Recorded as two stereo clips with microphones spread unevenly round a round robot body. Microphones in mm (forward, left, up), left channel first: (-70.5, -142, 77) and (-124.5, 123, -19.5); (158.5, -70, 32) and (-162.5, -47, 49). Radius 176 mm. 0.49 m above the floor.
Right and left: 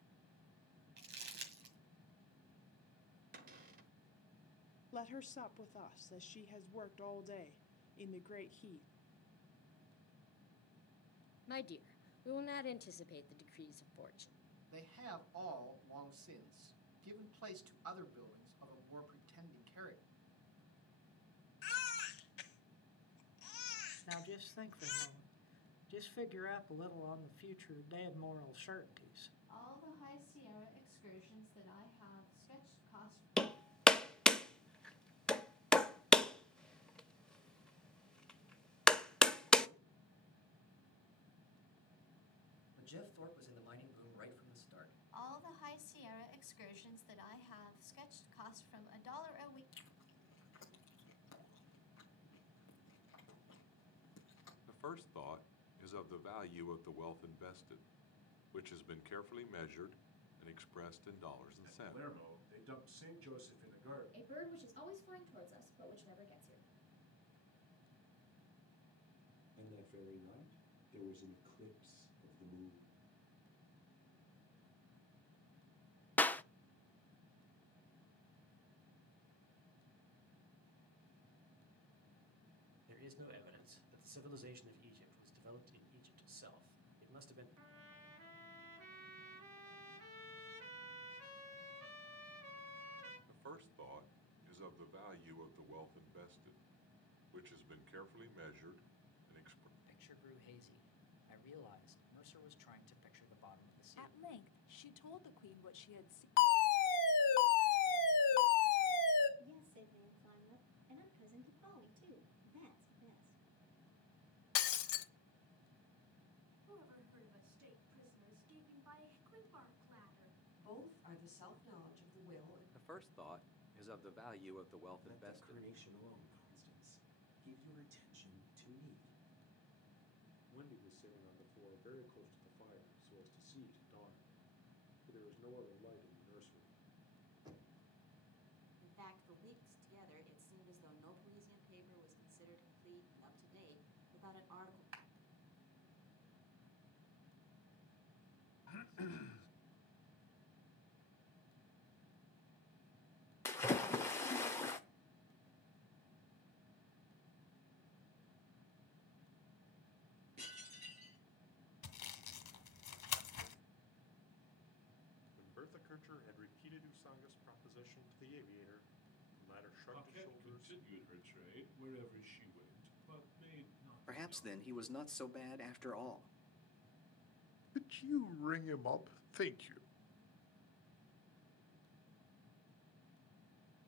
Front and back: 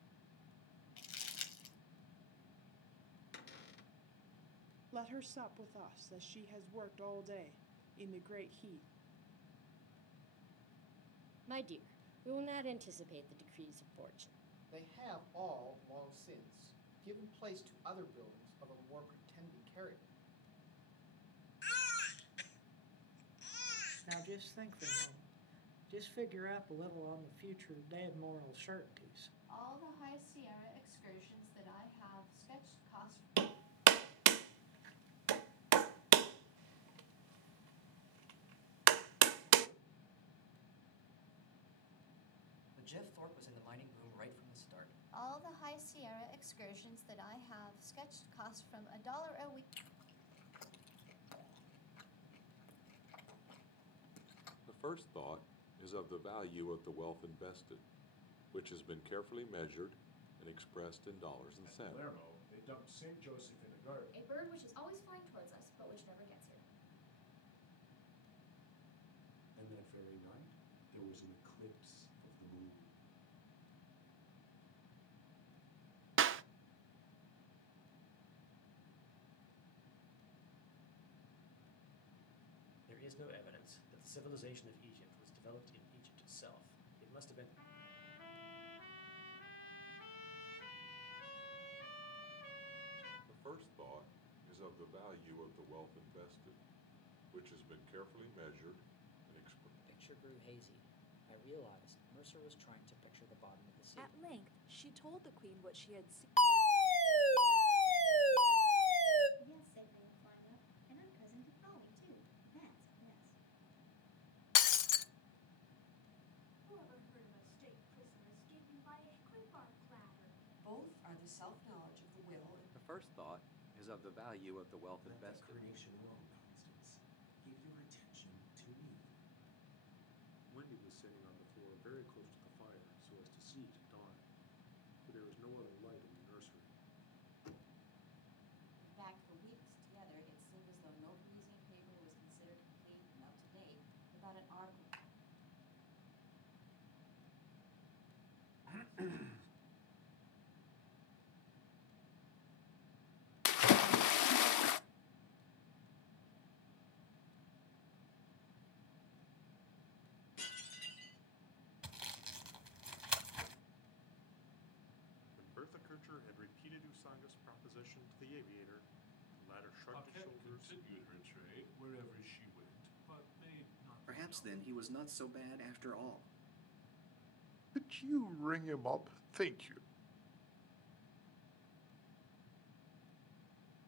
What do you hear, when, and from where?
1.0 s crumpling: 50° left, 1.7 m
3.3 s a cupboard door: 55° left, 1.0 m
4.9 s a woman speaking: 155° right, 0.7 m
11.5 s a woman speaking: 135° right, 0.7 m
14.7 s a man speaking: 100° left, 2.5 m
21.6 s a baby crying: 60° right, 1.5 m
24.1 s a man speaking: 130° right, 1.6 m
29.5 s a woman speaking: straight ahead, 3 m
33.4 s hammering: 170° right, 1.0 m
42.8 s a man speaking: 20° right, 3 m
45.1 s a woman speaking: 80° right, 2.5 m
49.7 s chewing: 20° right, 2.5 m
54.7 s a man speaking: 70° right, 1.2 m
61.6 s a man speaking: 70° left, 3 m
64.1 s a woman speaking: 35° left, 6 m
69.6 s a man speaking: 30° left, 6.5 m
76.2 s a clap: 170° left, 0.7 m
82.9 s a man speaking: 60° left, 2.5 m
87.6 s a trumpet: 60° left, 7 m
93.3 s a man speaking: 105° left, 2 m
99.8 s a man speaking: 75° right, 1.6 m
104.0 s a woman speaking: 90° right, 1.2 m
106.4 s a fire alarm: 65° right, 3.5 m
109.4 s a woman speaking: 60° left, 7.5 m
114.5 s breaking glass: 40° right, 1.0 m
116.7 s a woman speaking: 85° left, 5.5 m
120.6 s a woman speaking: 5° left, 5 m
122.7 s a man speaking: 80° left, 0.8 m
125.0 s a woman speaking: 60° left, 6.5 m
130.5 s a man speaking: straight ahead, 1.6 m
137.4 s knocking: 35° left, 0.9 m
138.8 s a woman speaking: 95° left, 4 m
144.9 s a clap: 125° left, 3 m
148.7 s throat clearing: 100° right, 1.5 m
153.4 s a splash: 15° left, 0.5 m
160.4 s dishes clattering: 35° left, 6 m
161.8 s sawing: 95° right, 1.9 m
165.4 s a man speaking: 20° right, 1.6 m
169.9 s a man speaking: 40° left, 3.5 m
174.1 s a man speaking: 165° left, 1.6 m
177.8 s a man speaking: 90° right, 0.7 m